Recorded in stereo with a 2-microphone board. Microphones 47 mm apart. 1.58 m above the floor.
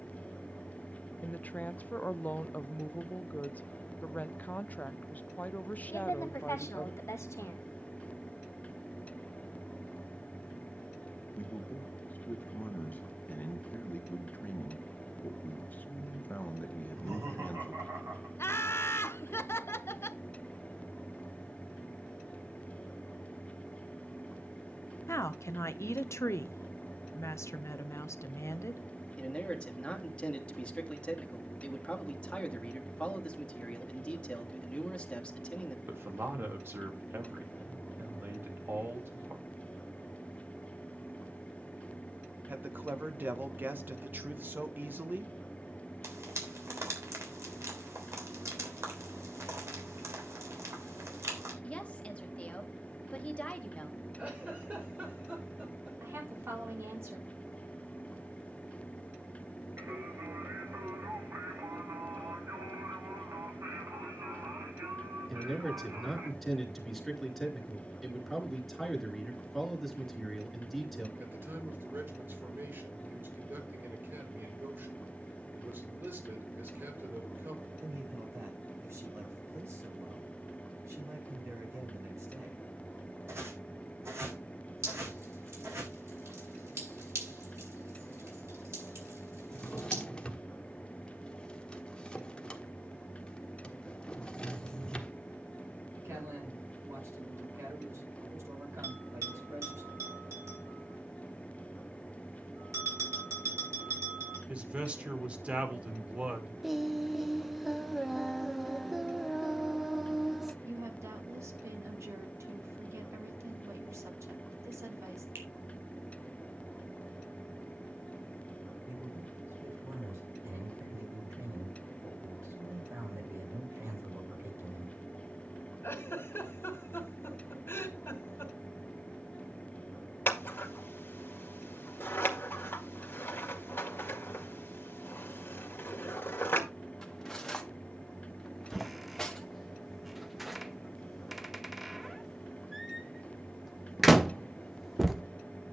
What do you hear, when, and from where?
1.2 s a woman speaking: 35° left (ahead or behind), 0.5 m
5.9 s a woman speaking: 80° left, 2 m
11.3 s a man speaking: 35° left (ahead or behind), 1.5 m
16.8 s laughter: 90° right, 8 m
18.4 s laughter: 60° left (ahead or behind), 0.8 m
25.1 s a woman speaking: 75° left (ahead or behind), 1.0 m
29.2 s a man speaking: 20° left (ahead or behind), 2 m
35.9 s a man speaking: 55° right (ahead or behind), 2.5 m
42.5 s a man speaking: 45° right (ahead or behind), 1.4 m
46.0 s frying: 75° right (ahead or behind), 3.5 m
51.6 s a woman speaking: 25° left (ahead or behind), 2.0 m
54.2 s a giggle: 35° right (ahead or behind), 5.5 m
56.0 s a woman speaking: 65° right (ahead or behind), 4 m
59.8 s singing: 70° right (ahead or behind), 3 m
65.3 s a man speaking: centre (ahead or behind), 5 m
71.2 s a man speaking: 50° right (ahead or behind), 4.5 m
77.8 s a man speaking: 70° right (ahead or behind), 5.5 m
83.3 s footsteps: 65° right (ahead or behind), 4 m; by 85.8 s 75° right (ahead or behind), 5.5 m
84.8 s dripping: 75° right (ahead or behind), 7 m
89.5 s a drawer: 20° left (ahead or behind), 1.3 m
95.9 s a man speaking: 70° right (ahead or behind), 7 m
98.8 s a bell: 80° right, 6.5 m
104.5 s a man speaking: 25° right (ahead or behind), 2.5 m
106.6 s singing: 5° right (ahead or behind), 0.8 m
110.7 s a woman speaking: 75° right (ahead or behind), 2.5 m
115.3 s a finger snap: 55° right (ahead or behind), 3.5 m
118.9 s a man speaking: 80° right, 7.5 m
125.8 s a giggle: 50° left (ahead or behind), 2.5 m
130.3 s scissors: 50° left (ahead or behind), 1.8 m
137.0 s cutlery clinking: 10° left (ahead or behind), 1.6 m
138.7 s a door slam: 5° right (ahead or behind), 0.8 m